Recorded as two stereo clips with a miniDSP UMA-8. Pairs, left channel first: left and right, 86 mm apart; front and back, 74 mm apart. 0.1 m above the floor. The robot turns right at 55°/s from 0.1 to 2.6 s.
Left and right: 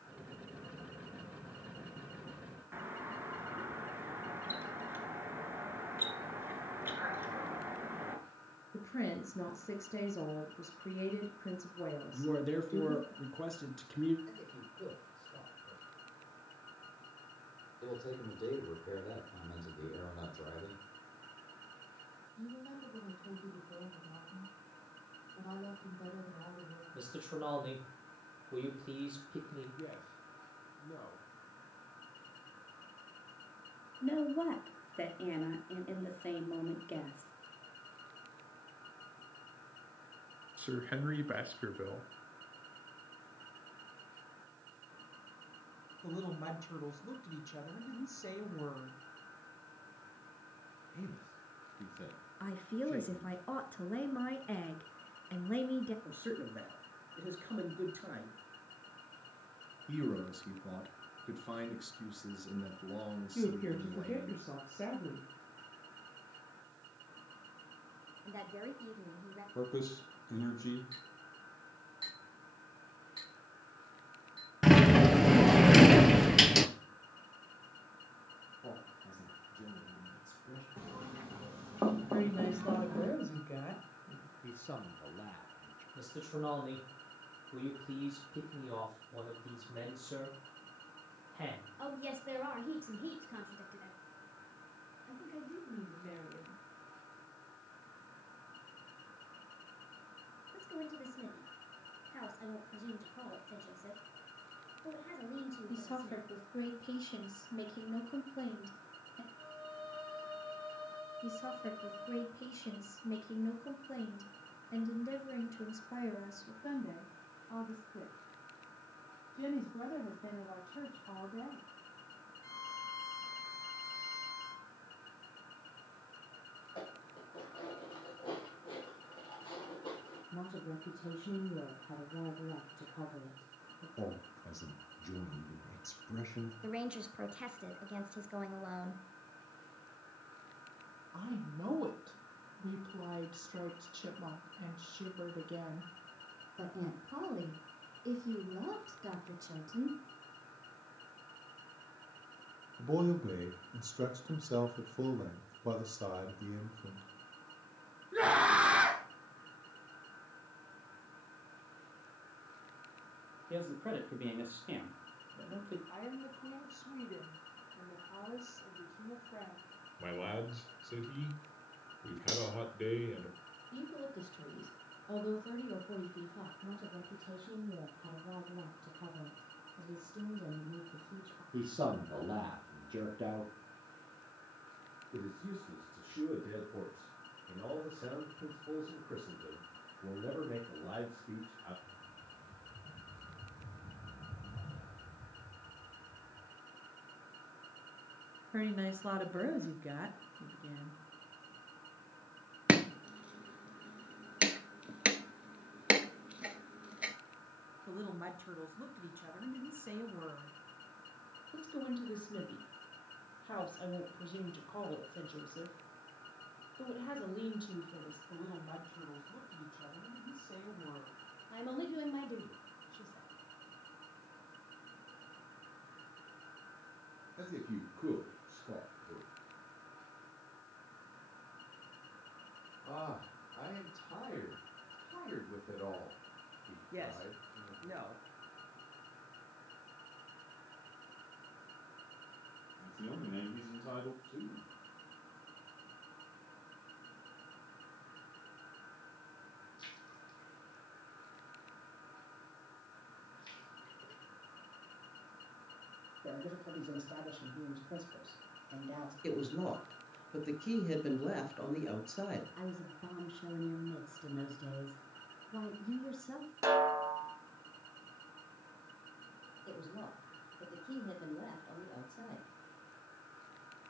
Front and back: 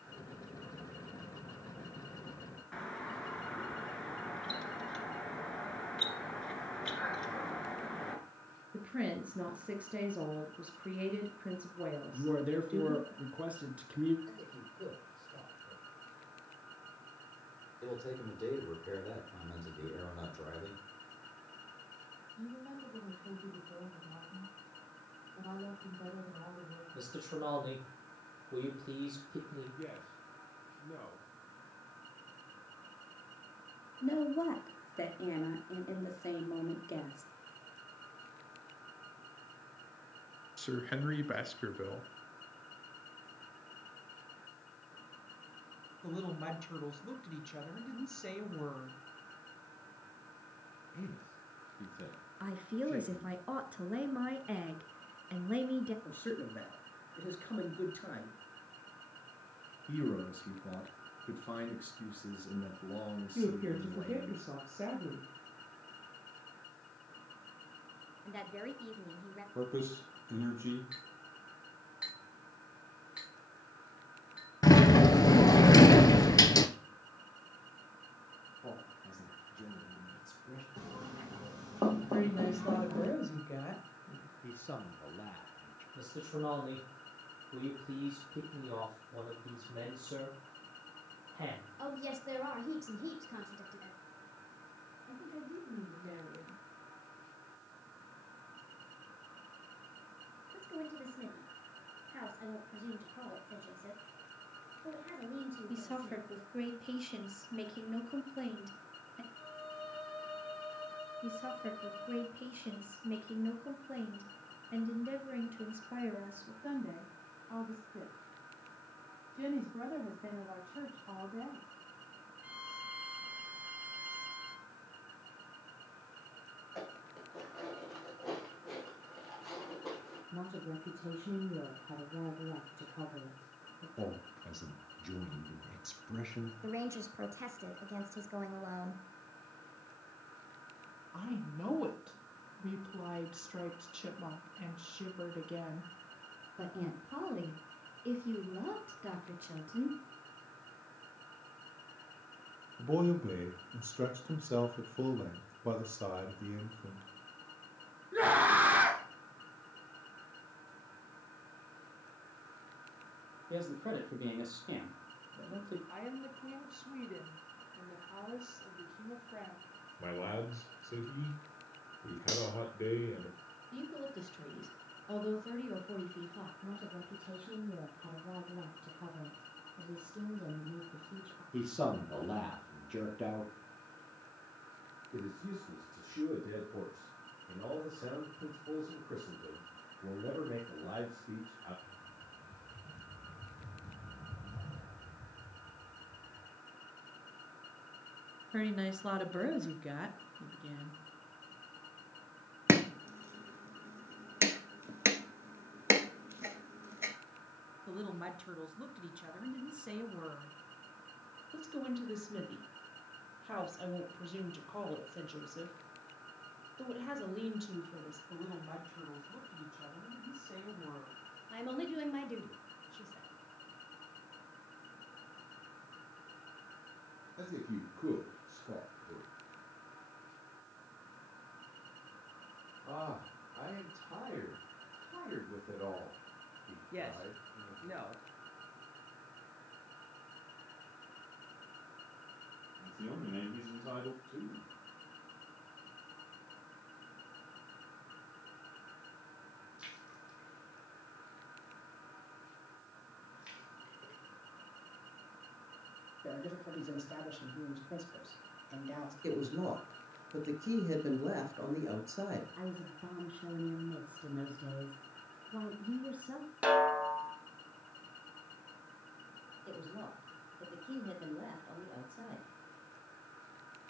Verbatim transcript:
The prince, not six days old, was created Prince of Wales. You are therefore requested to communicate. I think you could stop it. It'll take him a day to repair that, commented the aeronaut dryly. Do you remember when I told you before in the balcony that I loved him better than all the world? Mister Trinaldi, will you please pick me? Yes. No. No what? Said Anna, and in the same moment gasped. Sir Henry Baskerville. The little mud turtles looked at each other and didn't say a word. Amos, he said. I feel as if I ought to lay my egg and lay me down. I'm certain of that. It has come in good time. Heroes, he thought, could find excuses in that long sea. You appear to forget yourself, sadly. And that very evening he read purpose, energy. Pretty nice lot of burros you've got. He summoned a laugh. Mister Trinaldi, will you please pick me off one of these men, sir? Hen. Oh, yes, there are heaps and heaps, contradicted Ed. I think I do need to marry him. Let's go into the smithy. House, I won't presume to call it, said Joseph. Though it has a lean-to. He suffered with great patience, making no complaint. He suffered with great patience, making no complaint, and endeavoring to inspire us with Sunday, August fifth. Jenny's brother has been at our church all day. Not of reputation in Europe had arrived left to cover it. All present joined in the expression. The Rangers protested against his going alone. I know it, replied Striped Chipmunk, and shivered again. But Aunt Polly, if you loved Doctor Chilton... The boy obeyed and stretched himself at full length by the side of the infant. He has the credit for being a scamp, but no could... I am the Queen of Sweden, in the palace of the King of France. My lads, said he, we've had a hot day and... Eucalyptus trees, although thirty or forty feet high, not of reputation in Europe had arrived left to cover it, but his stones underneath the huge... He summoned a laugh and jerked out. It is useless to shoe a dead horse, and all the sound principles in Christendom will never make a live speech up. Pretty nice lot of burros you've got, he began. The little mud turtles looked at each other and didn't say a word. Let's go into the smithy. House, I won't presume to call it, said Joseph. Though it has a lean-to for this, the little mud turtles looked at each other and didn't say a word. I'm only doing my duty, she said. I think you could stop her. Ah, I am tired, tired with it all, he yes. cried. No. That's the only name he's entitled to. There are difficulties in establishing Hume's principles and doubts. It was locked, but the key had been left on the outside. I was a bombshell in your midst in those days. Why, you yourself... It was locked, but the key had been left on the outside.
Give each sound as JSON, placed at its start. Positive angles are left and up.
{"t": 2.7, "sound": "a doorbell", "azimuth_deg": -70, "distance_m": 2.0}
{"t": 8.7, "sound": "a woman speaking", "azimuth_deg": 120, "distance_m": 1.9}
{"t": 12.1, "sound": "a man speaking", "azimuth_deg": 170, "distance_m": 1.3}
{"t": 14.3, "sound": "a man speaking", "azimuth_deg": 170, "distance_m": 4.5}
{"t": 17.8, "sound": "a man speaking", "azimuth_deg": 75, "distance_m": 5.5}
{"t": 22.4, "sound": "a woman speaking", "azimuth_deg": 115, "distance_m": 5.5}
{"t": 26.9, "sound": "a man speaking", "azimuth_deg": -165, "distance_m": 4.5}
{"t": 29.8, "sound": "a man speaking", "azimuth_deg": 75, "distance_m": 2.0}
{"t": 34.0, "sound": "a woman speaking", "azimuth_deg": 30, "distance_m": 2.0}
{"t": 40.6, "sound": "a man speaking", "azimuth_deg": -80, "distance_m": 1.2}
{"t": 46.0, "sound": "a woman speaking", "azimuth_deg": 80, "distance_m": 1.9}
{"t": 50.9, "sound": "a man speaking", "azimuth_deg": 45, "distance_m": 1.6}
{"t": 52.4, "sound": "a woman speaking", "azimuth_deg": 135, "distance_m": 1.2}
{"t": 56.0, "sound": "a man speaking", "azimuth_deg": -45, "distance_m": 2.0}
{"t": 59.9, "sound": "a man speaking", "azimuth_deg": 0, "distance_m": 1.5}
{"t": 63.4, "sound": "a woman speaking", "azimuth_deg": 145, "distance_m": 1.9}
{"t": 68.2, "sound": "a woman speaking", "azimuth_deg": -85, "distance_m": 1.4}
{"t": 69.5, "sound": "a man speaking", "azimuth_deg": 130, "distance_m": 3.0}
{"t": 70.9, "sound": "a clink", "azimuth_deg": 105, "distance_m": 5.5}
{"t": 74.6, "sound": "a sliding door", "azimuth_deg": -5, "distance_m": 0.8}
{"t": 78.6, "sound": "a man speaking", "azimuth_deg": 80, "distance_m": 3.0}
{"t": 80.8, "sound": "knocking", "azimuth_deg": -155, "distance_m": 4.5}
{"t": 82.1, "sound": "a woman speaking", "azimuth_deg": 40, "distance_m": 2.5}
{"t": 84.4, "sound": "a man speaking", "azimuth_deg": 40, "distance_m": 1.4}
{"t": 86.0, "sound": "a man speaking", "azimuth_deg": -175, "distance_m": 4.0}
{"t": 91.8, "sound": "a woman speaking", "azimuth_deg": -150, "distance_m": 2.5}
{"t": 95.1, "sound": "a woman speaking", "azimuth_deg": 170, "distance_m": 2.5}
{"t": 100.5, "sound": "a woman speaking", "azimuth_deg": 130, "distance_m": 2.0}
{"t": 105.7, "sound": "a woman speaking", "azimuth_deg": 95, "distance_m": 2.5}
{"t": 109.3, "sound": "a violin", "azimuth_deg": 90, "distance_m": 4.5}
{"t": 111.2, "sound": "a woman speaking", "azimuth_deg": 125, "distance_m": 2.0}
{"t": 116.6, "sound": "a woman speaking", "azimuth_deg": 120, "distance_m": 6.0}
{"t": 122.4, "sound": "a violin", "azimuth_deg": 115, "distance_m": 1.4}
{"t": 126.8, "sound": "dishes clattering", "azimuth_deg": 90, "distance_m": 4.0}
{"t": 130.3, "sound": "a woman speaking", "azimuth_deg": 120, "distance_m": 6.0}
{"t": 134.0, "sound": "a man speaking", "azimuth_deg": 100, "distance_m": 1.6}
{"t": 136.6, "sound": "a woman speaking", "azimuth_deg": -160, "distance_m": 1.4}
{"t": 141.1, "sound": "a woman speaking", "azimuth_deg": -105, "distance_m": 2.5}
{"t": 146.6, "sound": "a woman speaking", "azimuth_deg": -120, "distance_m": 2.5}
{"t": 152.8, "sound": "a man speaking", "azimuth_deg": -125, "distance_m": 2.5}
{"t": 158.1, "sound": "a scream", "azimuth_deg": -150, "distance_m": 1.6}
{"t": 163.5, "sound": "a man speaking", "azimuth_deg": -155, "distance_m": 3.0}
{"t": 165.9, "sound": "a woman speaking", "azimuth_deg": 110, "distance_m": 2.0}
{"t": 170.0, "sound": "a man speaking", "azimuth_deg": -5, "distance_m": 2.0}
{"t": 172.3, "sound": "cutlery clinking", "azimuth_deg": -135, "distance_m": 3.5}
{"t": 173.7, "sound": "a woman speaking", "azimuth_deg": 80, "distance_m": 3.0}
{"t": 176.6, "sound": "a woman speaking", "azimuth_deg": -105, "distance_m": 2.5}
{"t": 181.5, "sound": "a man speaking", "azimuth_deg": -100, "distance_m": 3.0}
{"t": 185.1, "sound": "a man speaking", "azimuth_deg": -160, "distance_m": 3.5}
{"t": 191.8, "sound": "a rattle", "azimuth_deg": 85, "distance_m": 5.5}
{"t": 198.5, "sound": "a woman speaking", "azimuth_deg": -110, "distance_m": 1.3}
{"t": 202.7, "sound": "chopping", "azimuth_deg": -155, "distance_m": 1.1}
{"t": 207.9, "sound": "a woman speaking", "azimuth_deg": -120, "distance_m": 1.4}
{"t": 211.5, "sound": "a woman speaking", "azimuth_deg": 95, "distance_m": 3.0}
{"t": 218.3, "sound": "a woman speaking", "azimuth_deg": 105, "distance_m": 5.0}
{"t": 221.5, "sound": "a woman speaking", "azimuth_deg": 85, "distance_m": 2.5}
{"t": 227.4, "sound": "a man speaking", "azimuth_deg": -145, "distance_m": 2.5}
{"t": 232.8, "sound": "a man speaking", "azimuth_deg": 135, "distance_m": 5.0}
{"t": 236.9, "sound": "a man speaking", "azimuth_deg": -130, "distance_m": 1.5}
{"t": 242.8, "sound": "a man speaking", "azimuth_deg": 135, "distance_m": 5.0}
{"t": 249.8, "sound": "a splash", "azimuth_deg": 105, "distance_m": 3.5}
{"t": 256.2, "sound": "a man speaking", "azimuth_deg": -80, "distance_m": 3.0}
{"t": 259.2, "sound": "a woman speaking", "azimuth_deg": 170, "distance_m": 2.5}
{"t": 262.6, "sound": "a woman speaking", "azimuth_deg": 160, "distance_m": 1.6}
{"t": 266.6, "sound": "a snare drum", "azimuth_deg": -115, "distance_m": 2.5}
{"t": 269.7, "sound": "a woman speaking", "azimuth_deg": 115, "distance_m": 3.5}